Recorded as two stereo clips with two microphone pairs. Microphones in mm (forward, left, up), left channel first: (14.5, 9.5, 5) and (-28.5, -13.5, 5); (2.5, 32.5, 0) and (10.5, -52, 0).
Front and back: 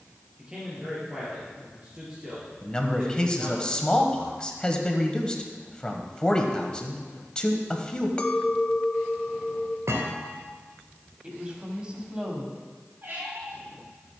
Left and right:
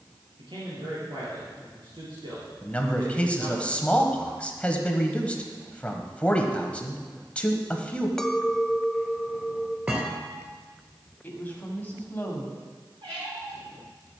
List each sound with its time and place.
0.4 s a man speaking: 75° right, 4 m
2.6 s a man speaking: 50° left, 1.2 m
8.2 s a clink: 20° left, 0.5 m
9.9 s a thud: 155° right, 2.5 m
11.2 s a woman speaking: 150° left, 1.7 m
13.0 s a squeak: 100° right, 4 m